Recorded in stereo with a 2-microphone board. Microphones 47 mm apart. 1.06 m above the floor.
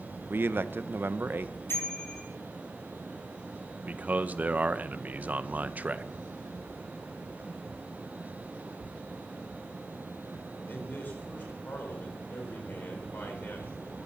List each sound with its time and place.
0.3 s a man speaking: 45° right (ahead or behind), 0.6 m
1.7 s a bicycle bell: 60° left (ahead or behind), 8.5 m
3.8 s a man speaking: 35° right (ahead or behind), 0.6 m
10.7 s a man speaking: 45° left (ahead or behind), 4.5 m